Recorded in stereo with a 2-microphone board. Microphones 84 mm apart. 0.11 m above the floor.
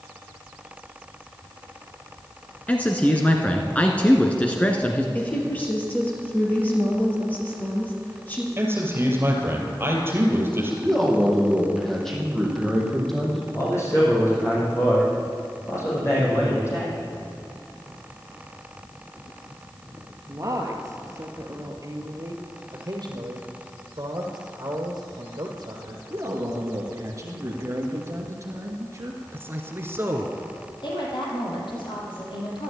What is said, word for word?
And since he is my friend, I too was distressed on his If he persisted through these moments of suspense, she And since he is my friend, I too was dis We all love a little patching and repairing from time to All this silver was accounted for. Also, the bag of money intact. Lies, said the Earl angrily. Occasionally, frogs, owls, and goats are. We all love a little patching and repairing from time to time, sure. Precisely so. They were at that moment just opposite a notorious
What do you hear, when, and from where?
2.7 s a man speaking: 15° left (ahead or behind), 1.3 m
5.2 s a woman speaking: 20° left (ahead or behind), 3 m
8.6 s a man speaking: 30° right (ahead or behind), 3 m
10.8 s a man speaking: 5° left (ahead or behind), 4 m
13.5 s a man speaking: 35° left (ahead or behind), 5.5 m
20.3 s a woman speaking: 40° right (ahead or behind), 2.0 m
22.7 s a man speaking: 50° right (ahead or behind), 2.5 m
26.1 s a man speaking: 40° right (ahead or behind), 2.5 m
29.3 s a man speaking: 30° right (ahead or behind), 1.6 m
30.8 s a woman speaking: 70° left (ahead or behind), 4.5 m